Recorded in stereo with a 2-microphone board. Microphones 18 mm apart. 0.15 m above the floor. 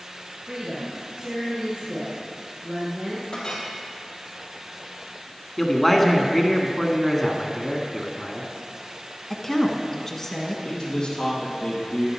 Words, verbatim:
You'll be wiser and greedier before the year is out, my dear, he replied. I count, did you say? Into this topic they do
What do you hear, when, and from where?
0.5 s a woman speaking: 50° right (ahead or behind), 2.5 m; by 3.2 s 65° right (ahead or behind), 5.5 m
3.3 s a clink: 45° left (ahead or behind), 2.5 m
5.6 s a man speaking: 10° left (ahead or behind), 1.3 m
9.3 s a woman speaking: 25° left (ahead or behind), 1.4 m
10.7 s a man speaking: 45° left (ahead or behind), 4 m